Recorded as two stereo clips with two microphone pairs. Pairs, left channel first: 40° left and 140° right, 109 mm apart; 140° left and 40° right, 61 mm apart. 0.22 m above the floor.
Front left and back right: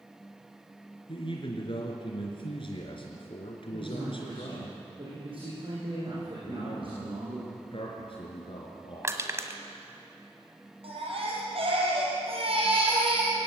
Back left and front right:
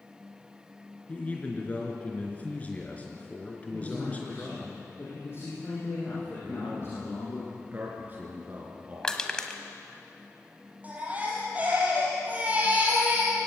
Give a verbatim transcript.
He even developed an enthusiasm for it to his own surprise. But you can see plainly enough that now it's no longer darkness that he felt.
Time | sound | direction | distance
1.1 | a man speaking | 75° left | 3.5 m
3.7 | a man speaking | 175° right | 9.5 m
6.4 | a man speaking | 15° left | 3.5 m
9.0 | crushing | 160° right | 1.7 m
10.8 | a baby crying | 110° right | 6 m